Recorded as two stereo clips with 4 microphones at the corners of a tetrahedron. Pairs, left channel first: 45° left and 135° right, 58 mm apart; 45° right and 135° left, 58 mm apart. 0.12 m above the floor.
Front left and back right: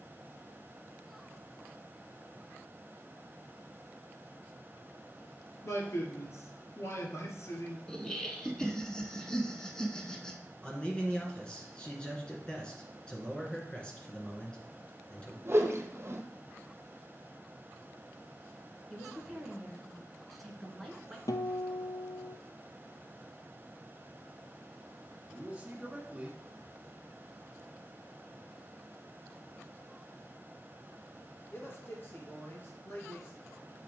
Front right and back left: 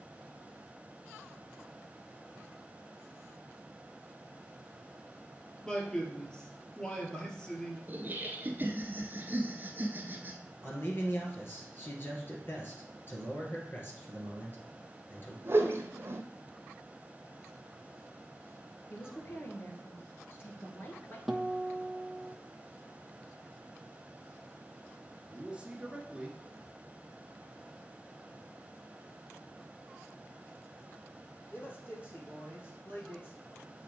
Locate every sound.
5.6 s a man speaking: 30° left, 2 m
7.9 s laughter: 115° left, 1.2 m
10.6 s a man speaking: 20° right, 2 m
15.4 s a whoosh: straight behind, 1.0 m
18.9 s a woman speaking: 40° right, 1.5 m
21.3 s a guitar: 50° left, 0.7 m
25.3 s a man speaking: 175° right, 1.3 m
31.5 s a man speaking: straight ahead, 3 m